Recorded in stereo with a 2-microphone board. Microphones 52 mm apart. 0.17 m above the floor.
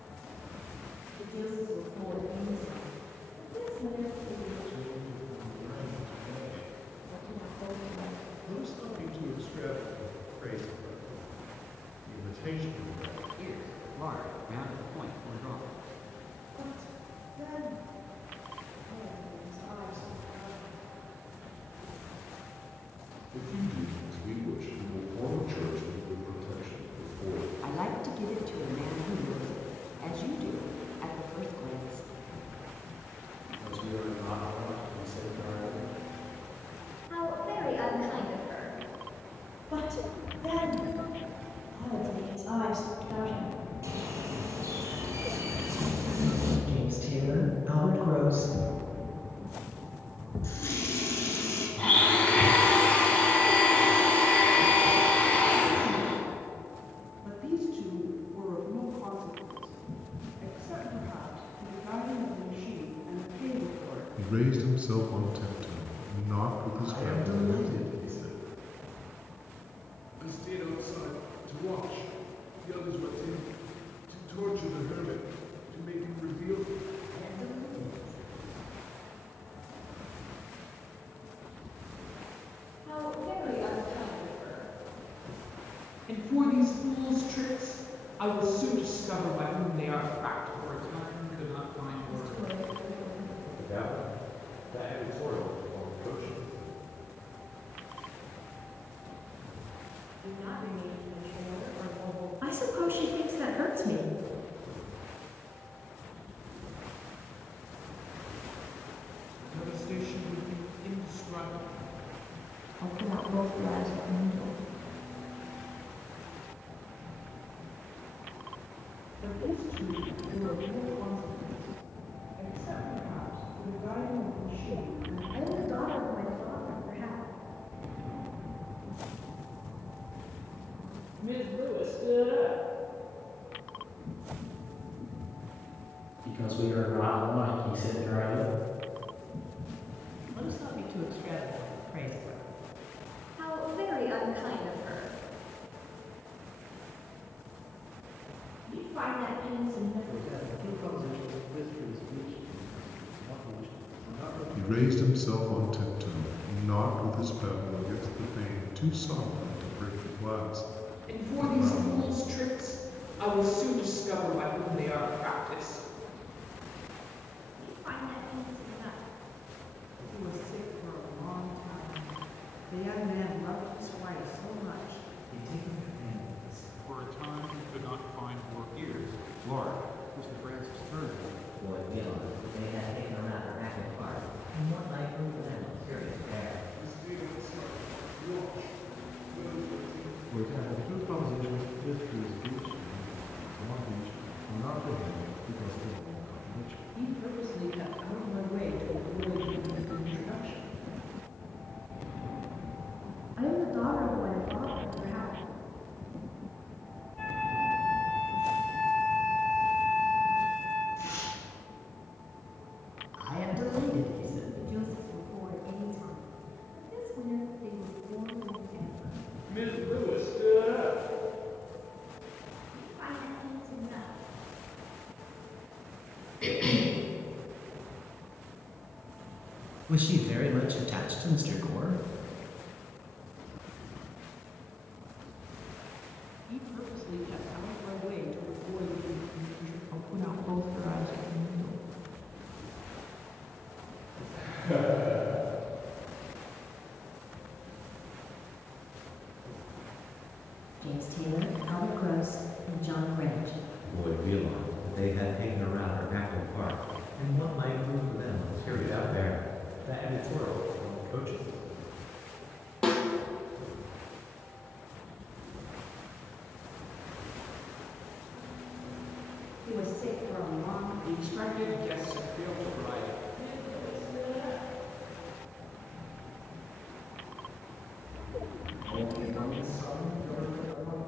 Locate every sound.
1.2 s a woman speaking: 40° left (ahead or behind), 3.5 m; by 4.6 s 65° left (ahead or behind), 6 m
4.7 s a man speaking: 20° right (ahead or behind), 2.5 m
7.1 s a woman speaking: 70° left (ahead or behind), 4 m
8.5 s a man speaking: centre (ahead or behind), 2.5 m
13.4 s a man speaking: 25° right (ahead or behind), 1.1 m
16.6 s a woman speaking: 50° right (ahead or behind), 3.5 m
23.3 s a man speaking: centre (ahead or behind), 3 m
27.6 s a woman speaking: 15° left (ahead or behind), 1.4 m
33.5 s a man speaking: 5° left (ahead or behind), 4 m
37.1 s a woman speaking: 35° left (ahead or behind), 3 m
39.7 s a woman speaking: 5° right (ahead or behind), 3.5 m
43.8 s a bird: 75° right (ahead or behind), 1.7 m
46.7 s a woman speaking: 35° right (ahead or behind), 1.9 m
48.5 s a thud: 60° left (ahead or behind), 2 m
50.4 s a running tap: 55° left (ahead or behind), 1.7 m
51.8 s a blender: 25° left (ahead or behind), 1.7 m
57.2 s a woman speaking: 20° right (ahead or behind), 1.5 m
64.2 s a man speaking: 25° right (ahead or behind), 1.5 m
66.8 s a man speaking: 45° right (ahead or behind), 2.5 m
70.2 s a man speaking: 35° left (ahead or behind), 2 m
77.0 s a man speaking: 60° left (ahead or behind), 3 m
82.8 s a woman speaking: 30° left (ahead or behind), 4 m
86.1 s a woman speaking: 10° left (ahead or behind), 1.6 m
90.6 s a man speaking: centre (ahead or behind), 3 m
92.1 s a woman speaking: 15° right (ahead or behind), 3 m
93.5 s a man speaking: 60° left (ahead or behind), 3 m
100.2 s a woman speaking: 45° right (ahead or behind), 2 m
102.4 s a woman speaking: 50° right (ahead or behind), 1.9 m
109.4 s a man speaking: centre (ahead or behind), 1.9 m
112.8 s a woman speaking: 10° left (ahead or behind), 1.2 m
119.2 s a woman speaking: 40° left (ahead or behind), 3.5 m
125.3 s a woman speaking: 10° right (ahead or behind), 2.5 m
131.2 s a woman speaking: 60° right (ahead or behind), 2 m
136.2 s a man speaking: 25° left (ahead or behind), 3.5 m
140.3 s a man speaking: 30° right (ahead or behind), 1.8 m
143.4 s a woman speaking: 30° right (ahead or behind), 1.9 m
148.7 s a woman speaking: centre (ahead or behind), 2.5 m
150.1 s a man speaking: 15° right (ahead or behind), 2.5 m
154.6 s a man speaking: 5° left (ahead or behind), 1.8 m
161.1 s a woman speaking: 5° left (ahead or behind), 2.5 m
167.6 s a woman speaking: 30° right (ahead or behind), 2.5 m
170.1 s a woman speaking: 50° left (ahead or behind), 2 m
175.3 s a man speaking: 35° left (ahead or behind), 3 m
176.9 s a man speaking: 5° left (ahead or behind), 1.1 m
178.8 s a man speaking: 20° right (ahead or behind), 1.7 m
180.2 s a man speaking: 30° right (ahead or behind), 1.1 m
181.5 s a man speaking: 50° right (ahead or behind), 2.5 m
186.8 s a man speaking: 55° right (ahead or behind), 3.5 m
190.3 s a man speaking: 20° left (ahead or behind), 1.2 m
196.9 s a woman speaking: 25° left (ahead or behind), 3 m
203.4 s a woman speaking: 30° right (ahead or behind), 1.8 m
207.2 s a flute: 25° left (ahead or behind), 4 m
211.0 s tearing paper: 60° left (ahead or behind), 3 m
213.2 s a man speaking: 30° right (ahead or behind), 1.9 m
214.6 s a woman speaking: 40° right (ahead or behind), 2.0 m
219.5 s a woman speaking: 50° left (ahead or behind), 2.5 m
222.7 s a woman speaking: 55° right (ahead or behind), 3 m
226.4 s a cough: 20° left (ahead or behind), 1.4 m
229.9 s a man speaking: 30° right (ahead or behind), 1.3 m
236.5 s a woman speaking: 20° left (ahead or behind), 1.5 m
239.9 s a woman speaking: 35° right (ahead or behind), 1.3 m
244.3 s laughter: 5° right (ahead or behind), 4 m
250.8 s a woman speaking: 45° left (ahead or behind), 1.5 m
253.8 s a man speaking: 60° left (ahead or behind), 2.5 m
258.7 s a man speaking: 50° right (ahead or behind), 1.8 m
262.8 s a snare drum: 10° left (ahead or behind), 2 m
269.7 s a woman speaking: 40° left (ahead or behind), 3 m
271.0 s a man speaking: 20° right (ahead or behind), 2.0 m
273.4 s a woman speaking: 55° left (ahead or behind), 3 m
278.9 s a man speaking: 45° left (ahead or behind), 2 m